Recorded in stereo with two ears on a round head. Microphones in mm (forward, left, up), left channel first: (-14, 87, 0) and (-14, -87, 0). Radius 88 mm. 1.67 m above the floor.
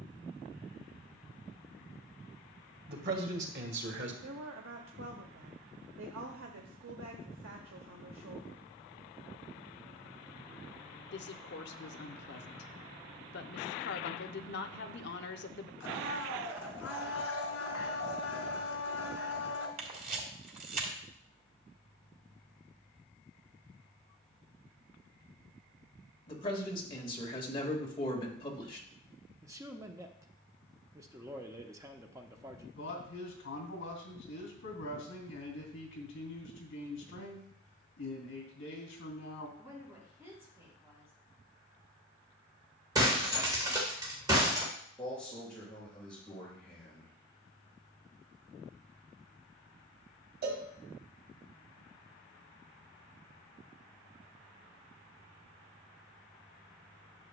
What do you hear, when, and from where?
2.9 s a man speaking: 55° right (ahead or behind), 2 m; by 4.1 s 65° right (ahead or behind), 1.6 m
4.2 s a woman speaking: 75° right (ahead or behind), 0.7 m
11.1 s a woman speaking: 60° left (ahead or behind), 0.7 m
15.8 s a blender: 75° left (ahead or behind), 1.7 m
19.8 s a camera shutter: 45° right (ahead or behind), 1.9 m
26.3 s a man speaking: 25° left (ahead or behind), 1.6 m
29.4 s a man speaking: 15° right (ahead or behind), 0.7 m
32.8 s a man speaking: 60° left (ahead or behind), 2.5 m
39.6 s a woman speaking: 15° right (ahead or behind), 3 m
43.0 s breaking glass: 20° right (ahead or behind), 2.5 m
45.0 s a man speaking: 5° left (ahead or behind), 5 m
50.4 s a cowbell: 55° right (ahead or behind), 2 m